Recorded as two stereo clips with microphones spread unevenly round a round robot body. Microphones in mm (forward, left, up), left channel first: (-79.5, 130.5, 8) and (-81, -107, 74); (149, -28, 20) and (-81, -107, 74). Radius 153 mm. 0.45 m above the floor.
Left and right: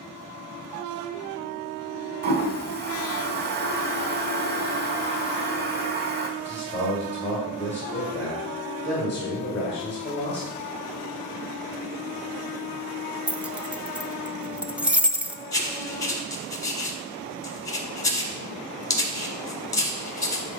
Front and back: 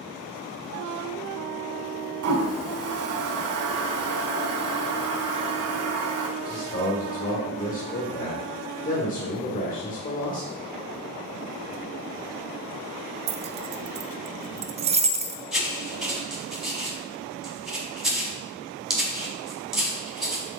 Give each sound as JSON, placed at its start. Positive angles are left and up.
{"t": 2.2, "sound": "a toilet flushing", "azimuth_deg": -140, "distance_m": 1.4}
{"t": 6.4, "sound": "a man speaking", "azimuth_deg": 25, "distance_m": 1.8}
{"t": 13.3, "sound": "keys jangling", "azimuth_deg": 145, "distance_m": 0.5}
{"t": 15.5, "sound": "writing", "azimuth_deg": 90, "distance_m": 1.2}